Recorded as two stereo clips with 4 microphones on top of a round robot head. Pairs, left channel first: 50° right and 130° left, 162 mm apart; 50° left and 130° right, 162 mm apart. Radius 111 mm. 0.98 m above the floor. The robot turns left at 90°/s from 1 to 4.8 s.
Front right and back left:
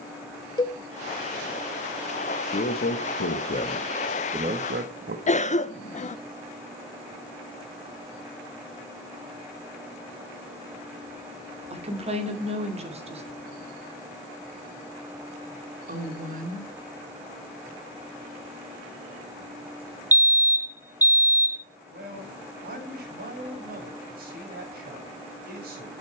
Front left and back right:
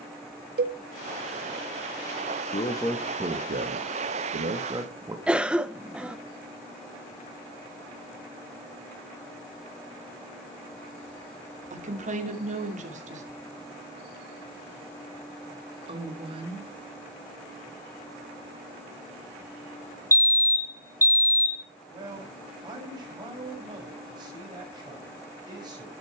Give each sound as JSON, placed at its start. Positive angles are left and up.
{"t": 0.6, "sound": "a cowbell", "azimuth_deg": -110, "distance_m": 0.5}
{"t": 2.5, "sound": "a man speaking", "azimuth_deg": 0, "distance_m": 1.4}
{"t": 5.3, "sound": "a cough", "azimuth_deg": -50, "distance_m": 0.9}
{"t": 11.7, "sound": "a woman speaking", "azimuth_deg": -175, "distance_m": 2.5}
{"t": 15.9, "sound": "a woman speaking", "azimuth_deg": 170, "distance_m": 3.0}
{"t": 20.1, "sound": "a fire alarm", "azimuth_deg": 80, "distance_m": 1.1}
{"t": 21.9, "sound": "a man speaking", "azimuth_deg": 160, "distance_m": 6.5}